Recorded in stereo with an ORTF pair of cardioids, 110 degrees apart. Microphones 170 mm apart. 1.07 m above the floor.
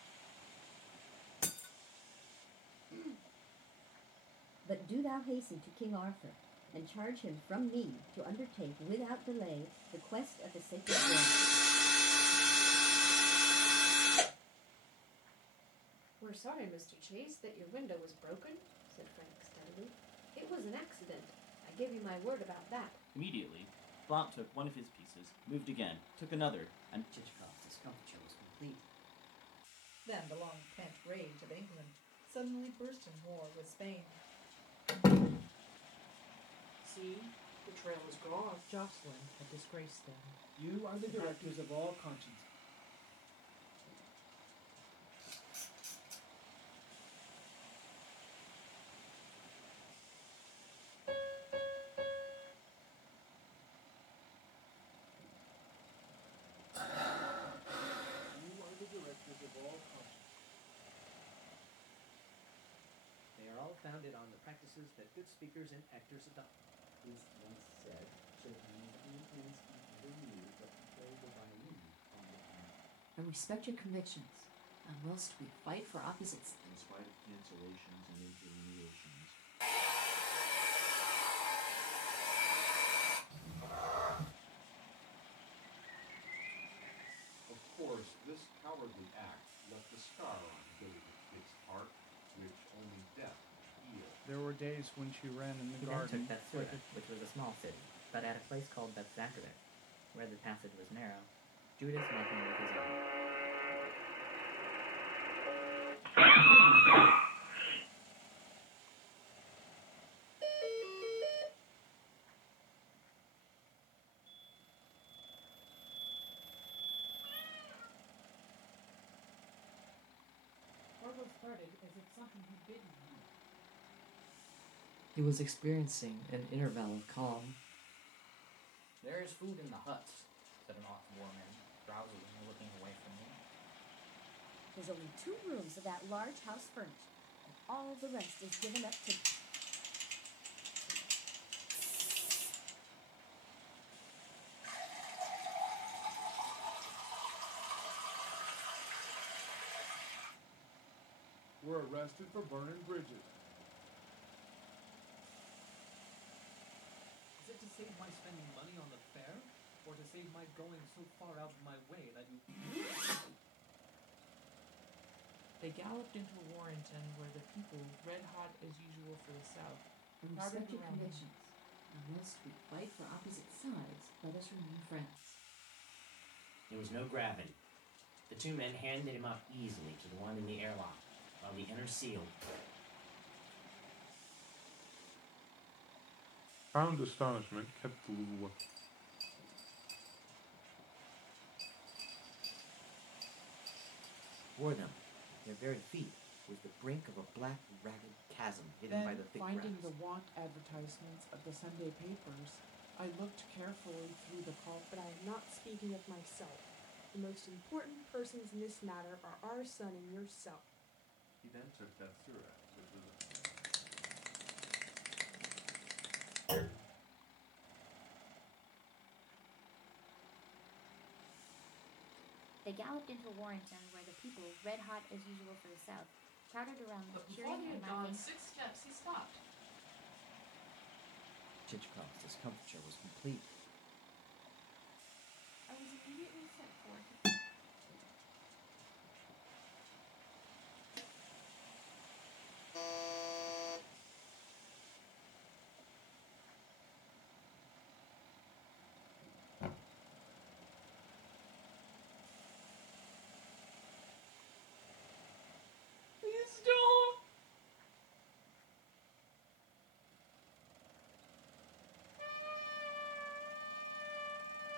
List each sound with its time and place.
1.4 s breaking glass: 10° left, 0.8 m
2.9 s throat clearing: 60° right, 1.1 m
4.7 s a woman speaking: 25° right, 0.7 m
10.9 s a drill: 5° right, 0.8 m
16.2 s a woman speaking: 55° right, 1.6 m
23.1 s a man speaking: 45° left, 0.8 m
27.1 s a man speaking: 65° right, 1.4 m
30.1 s a woman speaking: 40° right, 1.2 m
34.9 s a door slam: 25° left, 0.7 m
36.8 s a woman speaking: 60° right, 1.8 m
38.7 s a woman speaking: 25° left, 0.7 m
40.6 s a man speaking: 35° right, 1.3 m
45.2 s a camera shutter: 55° right, 2 m
51.1 s a piano: 60° right, 1.8 m
56.7 s breathing: 45° right, 1.2 m
58.3 s a man speaking: 55° right, 1.8 m
63.4 s a man speaking: 45° right, 1.1 m
67.0 s a man speaking: 60° right, 1.7 m
73.2 s a woman speaking: 55° right, 1.2 m
76.6 s a man speaking: 65° right, 1.1 m
79.6 s a hair dryer: 30° left, 1.0 m
83.3 s a cat meowing: 50° right, 1.9 m
85.6 s a bird: 65° right, 3 m
87.5 s a man speaking: 65° right, 2.5 m
94.2 s a man speaking: 10° right, 0.5 m
95.8 s a man speaking: 55° right, 0.9 m
102.0 s a buzzer: 25° right, 0.8 m
106.0 s a scream: 55° right, 1.1 m
110.4 s a doorbell: 60° right, 2.5 m
114.3 s an explosion: 65° right, 3 m
117.2 s a cat meowing: 55° right, 1.8 m
121.0 s a man speaking: 45° right, 1.4 m
125.2 s a man speaking: 60° right, 0.9 m
129.0 s a man speaking: 50° right, 1.5 m
134.8 s a woman speaking: 15° right, 0.7 m
138.2 s typing on a keyboard: 50° right, 0.9 m
141.7 s a hiss: 70° right, 2 m
144.6 s a running tap: 60° right, 1.8 m
151.6 s a man speaking: 35° right, 0.9 m
157.4 s a man speaking: 20° right, 1.1 m
162.5 s a zipper: 10° right, 0.7 m
165.6 s a woman speaking: 45° right, 0.8 m
170.2 s a woman speaking: 70° right, 1.3 m
176.7 s a man speaking: 65° right, 2.5 m
182.4 s a gunshot: 65° right, 2.5 m
186.7 s a man speaking: 10° right, 0.7 m
188.6 s a dropped coin: 65° right, 2.5 m
194.6 s a man speaking: 60° right, 0.7 m
198.9 s a woman speaking: 35° right, 0.8 m
204.9 s a woman speaking: straight ahead, 0.9 m
211.4 s a man speaking: 50° right, 1.7 m
213.2 s a finger snap: straight ahead, 0.6 m
216.5 s a clunk: 65° right, 1.9 m
222.7 s a woman speaking: 10° right, 0.8 m
227.1 s a woman speaking: 70° right, 2.5 m
231.7 s a man speaking: 35° right, 0.6 m
235.7 s a woman speaking: 5° right, 1.1 m
237.2 s a guitar: 5° left, 0.8 m
241.0 s a snare drum: 20° right, 0.5 m
242.7 s a buzzer: 40° left, 0.9 m
249.6 s knocking: 55° left, 0.6 m
256.2 s crying: 70° right, 0.6 m
262.2 s a trumpet: 65° right, 1.9 m